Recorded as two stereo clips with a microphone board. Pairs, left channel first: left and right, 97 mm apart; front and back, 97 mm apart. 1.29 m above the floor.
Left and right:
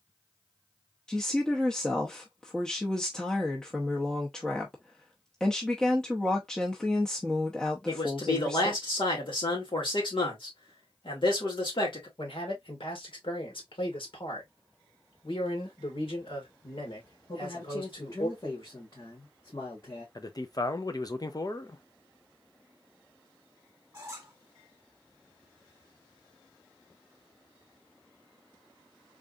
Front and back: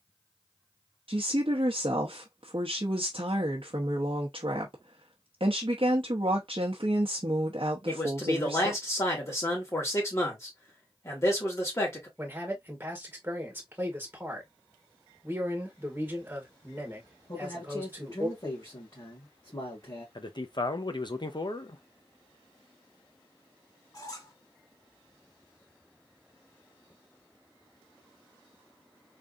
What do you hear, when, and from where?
1.1 s a woman speaking: 170° left, 0.7 m
7.9 s a man speaking: 60° left, 2.5 m
12.2 s a man speaking: 110° left, 2.0 m
17.3 s a man speaking: 50° left, 2 m
20.1 s a man speaking: 40° left, 0.7 m
23.9 s a squeak: 35° right, 1.5 m